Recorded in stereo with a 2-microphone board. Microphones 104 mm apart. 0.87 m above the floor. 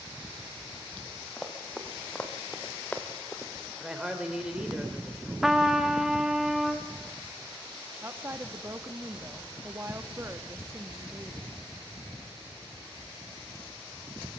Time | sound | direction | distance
1.4 | running footsteps | 5° left (ahead or behind) | 3.5 m
3.8 | a woman speaking | 5° right (ahead or behind) | 3 m
5.4 | a trumpet | 5° right (ahead or behind) | 1.3 m
8.0 | a woman speaking | 25° right (ahead or behind) | 1.3 m